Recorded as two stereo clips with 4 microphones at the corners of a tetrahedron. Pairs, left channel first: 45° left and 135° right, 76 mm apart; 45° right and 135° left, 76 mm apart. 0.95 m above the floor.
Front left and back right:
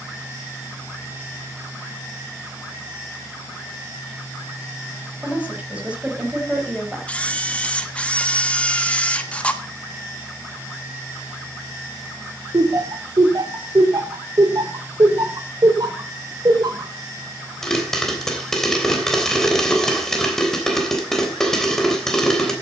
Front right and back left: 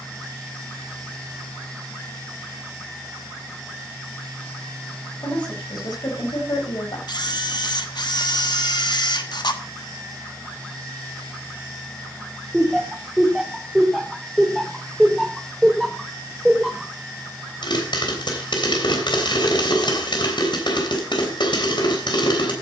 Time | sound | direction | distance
5.2 | a woman speaking | 65° right | 5.5 m
7.1 | a camera shutter | 30° right | 1.3 m
12.5 | laughter | 140° right | 1.2 m
17.6 | a pop | 40° right | 3 m